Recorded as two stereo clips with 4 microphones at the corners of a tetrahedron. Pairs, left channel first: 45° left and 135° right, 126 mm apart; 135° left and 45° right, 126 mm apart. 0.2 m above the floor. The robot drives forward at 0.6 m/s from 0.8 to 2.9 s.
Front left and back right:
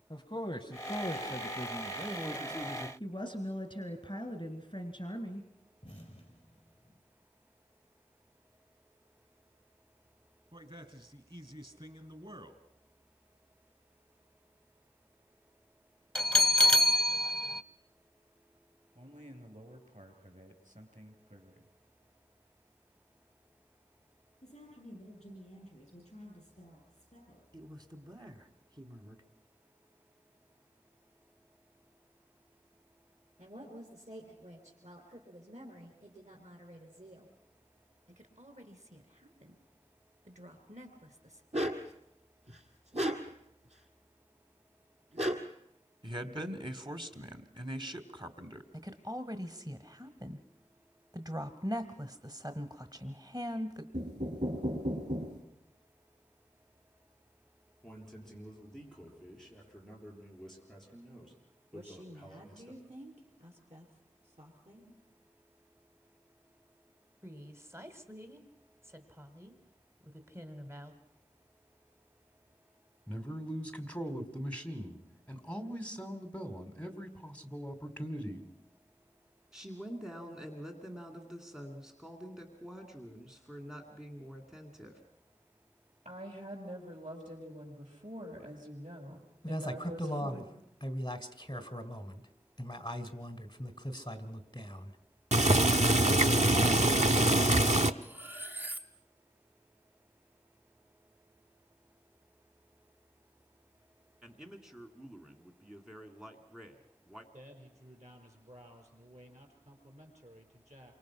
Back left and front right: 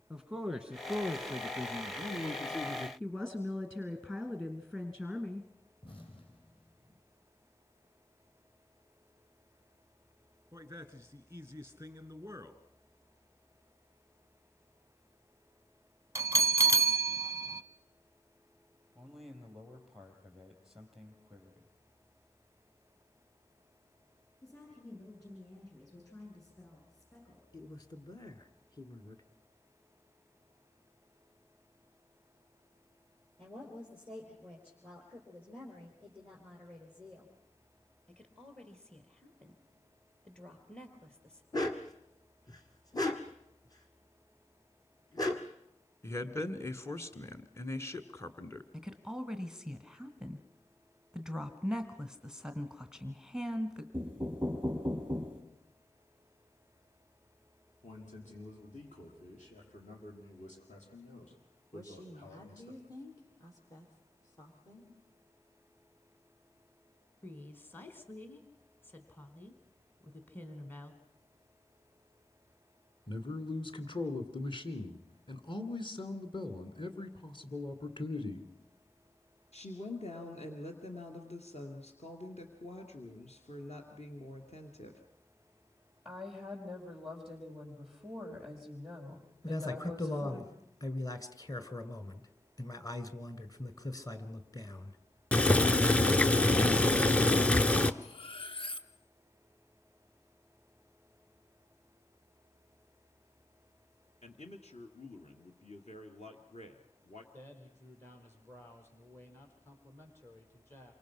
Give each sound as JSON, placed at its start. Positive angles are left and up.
{"t": 0.1, "sound": "a man speaking", "azimuth_deg": 35, "distance_m": 1.3}
{"t": 3.0, "sound": "a woman speaking", "azimuth_deg": 50, "distance_m": 1.5}
{"t": 5.8, "sound": "an explosion", "azimuth_deg": 90, "distance_m": 4.0}
{"t": 10.5, "sound": "a man speaking", "azimuth_deg": -110, "distance_m": 1.9}
{"t": 16.1, "sound": "a bell", "azimuth_deg": -30, "distance_m": 0.6}
{"t": 18.9, "sound": "a man speaking", "azimuth_deg": -135, "distance_m": 4.0}
{"t": 24.4, "sound": "a woman speaking", "azimuth_deg": 70, "distance_m": 8.5}
{"t": 27.5, "sound": "a man speaking", "azimuth_deg": 180, "distance_m": 2.0}
{"t": 33.4, "sound": "a woman speaking", "azimuth_deg": -150, "distance_m": 4.0}
{"t": 38.1, "sound": "a woman speaking", "azimuth_deg": -145, "distance_m": 3.0}
{"t": 41.5, "sound": "a dog barking", "azimuth_deg": -165, "distance_m": 1.8}
{"t": 46.0, "sound": "a man speaking", "azimuth_deg": -165, "distance_m": 1.5}
{"t": 48.7, "sound": "a woman speaking", "azimuth_deg": -125, "distance_m": 1.1}
{"t": 53.9, "sound": "knocking", "azimuth_deg": -125, "distance_m": 3.0}
{"t": 57.8, "sound": "a man speaking", "azimuth_deg": 135, "distance_m": 7.0}
{"t": 61.7, "sound": "a woman speaking", "azimuth_deg": -165, "distance_m": 6.5}
{"t": 67.2, "sound": "a woman speaking", "azimuth_deg": -175, "distance_m": 1.5}
{"t": 73.1, "sound": "a man speaking", "azimuth_deg": 120, "distance_m": 2.0}
{"t": 79.5, "sound": "a woman speaking", "azimuth_deg": 140, "distance_m": 2.5}
{"t": 86.0, "sound": "a woman speaking", "azimuth_deg": -140, "distance_m": 5.5}
{"t": 89.4, "sound": "a man speaking", "azimuth_deg": 90, "distance_m": 1.7}
{"t": 95.3, "sound": "boiling", "azimuth_deg": -145, "distance_m": 0.7}
{"t": 98.0, "sound": "cutlery clinking", "azimuth_deg": 155, "distance_m": 1.0}
{"t": 104.2, "sound": "a man speaking", "azimuth_deg": 140, "distance_m": 2.5}
{"t": 107.3, "sound": "a man speaking", "azimuth_deg": -155, "distance_m": 5.0}